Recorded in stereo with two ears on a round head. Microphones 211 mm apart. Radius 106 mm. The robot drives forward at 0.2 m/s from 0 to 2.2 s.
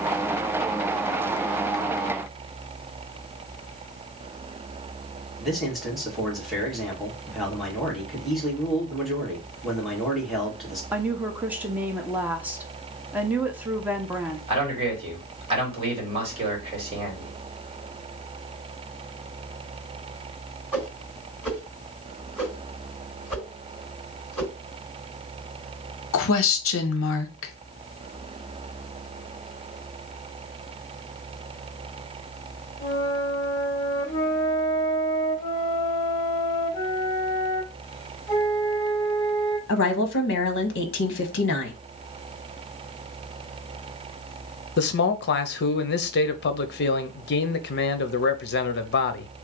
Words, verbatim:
This instance affords a fair example of how the minority could easily rule the majority when the minority held to the... I knew her Christian name at last. I knew it through Van Brandt. I don't agree with you. I don't believe in muscular Christianity. Question mark. Arrival from Maryland, eighteen fifty-nine. The small class who, in this state of public feeling, gained the command of the representative body,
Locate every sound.
5.4 s a man speaking: centre (ahead or behind), 1.7 m
10.9 s a woman speaking: 5° right (ahead or behind), 0.7 m
14.5 s a man speaking: 25° right (ahead or behind), 2.5 m
20.7 s a whoosh: centre (ahead or behind), 3 m
26.1 s a woman speaking: 60° left (ahead or behind), 0.8 m
32.8 s a flute: 20° left (ahead or behind), 1.1 m
39.7 s a woman speaking: 60° left (ahead or behind), 1.0 m
44.8 s a man speaking: 50° left (ahead or behind), 0.6 m